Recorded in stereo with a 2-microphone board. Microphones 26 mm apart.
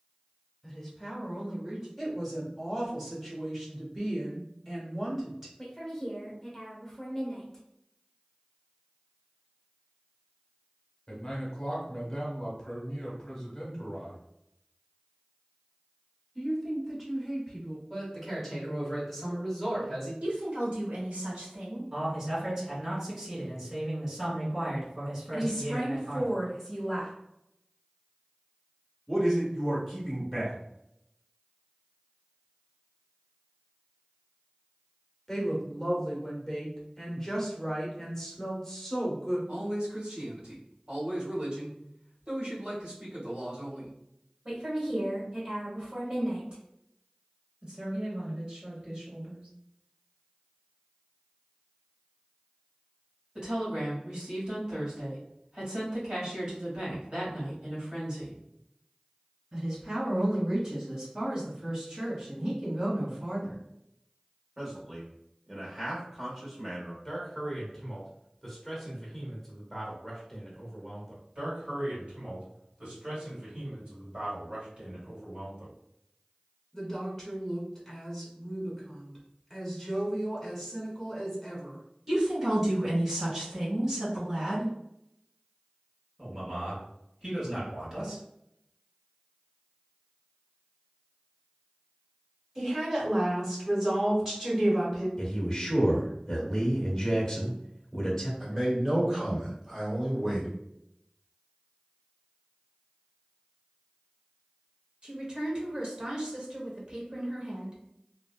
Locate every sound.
0.6 s a woman speaking: 10° left (ahead or behind), 0.8 m; by 1.9 s 25° right (ahead or behind), 1.0 m
2.0 s a woman speaking: 15° right (ahead or behind), 1.0 m
5.6 s a woman speaking: 15° left (ahead or behind), 0.9 m
11.1 s a man speaking: 30° left (ahead or behind), 1.0 m
16.4 s a woman speaking: 5° right (ahead or behind), 0.8 m
17.9 s a man speaking: centre (ahead or behind), 1.1 m
20.2 s a woman speaking: 60° right (ahead or behind), 1.7 m
21.9 s a man speaking: 25° right (ahead or behind), 1.9 m
25.3 s a woman speaking: 10° left (ahead or behind), 1.3 m
29.1 s a man speaking: 15° right (ahead or behind), 1.0 m
35.3 s a woman speaking: 20° left (ahead or behind), 0.8 m
39.5 s a man speaking: 45° right (ahead or behind), 1.6 m
44.5 s a woman speaking: 50° right (ahead or behind), 1.7 m
47.6 s a woman speaking: 45° right (ahead or behind), 1.8 m
53.4 s a woman speaking: 45° right (ahead or behind), 1.8 m
59.5 s a woman speaking: 35° right (ahead or behind), 1.9 m
64.6 s a man speaking: 10° right (ahead or behind), 0.8 m
67.0 s a man speaking: 10° left (ahead or behind), 1.0 m
71.3 s a man speaking: 50° right (ahead or behind), 1.7 m
76.7 s a woman speaking: 10° left (ahead or behind), 1.2 m
82.1 s a woman speaking: 20° right (ahead or behind), 1.5 m
86.2 s a man speaking: 25° right (ahead or behind), 1.9 m
92.5 s a woman speaking: 20° right (ahead or behind), 1.4 m
95.2 s a man speaking: 20° left (ahead or behind), 0.9 m
98.4 s a man speaking: 20° right (ahead or behind), 1.4 m
105.0 s a woman speaking: 40° right (ahead or behind), 0.9 m